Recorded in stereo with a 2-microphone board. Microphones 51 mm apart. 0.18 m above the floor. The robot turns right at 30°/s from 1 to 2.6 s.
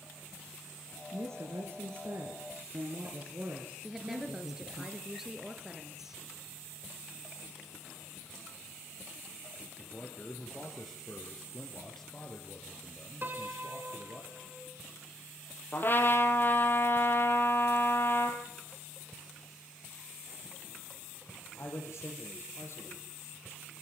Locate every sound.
1.1 s a woman speaking: 100° right, 3.5 m; by 4.8 s 55° right, 3.5 m
3.8 s a woman speaking: 5° right (ahead or behind), 2.5 m
9.8 s a man speaking: 10° left (ahead or behind), 3.5 m
13.2 s a piano: 40° right (ahead or behind), 2 m
15.7 s a trumpet: 40° left (ahead or behind), 3 m
21.6 s a man speaking: 60° left (ahead or behind), 5.5 m